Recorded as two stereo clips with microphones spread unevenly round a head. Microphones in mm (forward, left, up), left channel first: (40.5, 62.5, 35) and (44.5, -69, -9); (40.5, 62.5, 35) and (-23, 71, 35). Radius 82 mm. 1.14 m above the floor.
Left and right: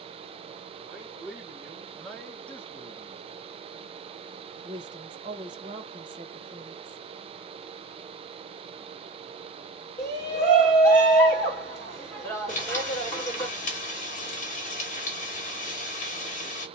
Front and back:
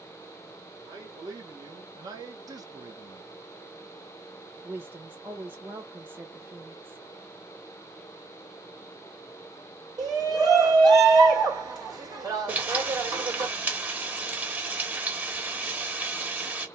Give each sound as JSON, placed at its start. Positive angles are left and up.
{"t": 0.8, "sound": "a man speaking", "azimuth_deg": -165, "distance_m": 1.7}
{"t": 4.6, "sound": "a woman speaking", "azimuth_deg": -130, "distance_m": 1.0}
{"t": 10.0, "sound": "a shout", "azimuth_deg": 170, "distance_m": 2.5}
{"t": 12.5, "sound": "frying", "azimuth_deg": 110, "distance_m": 1.2}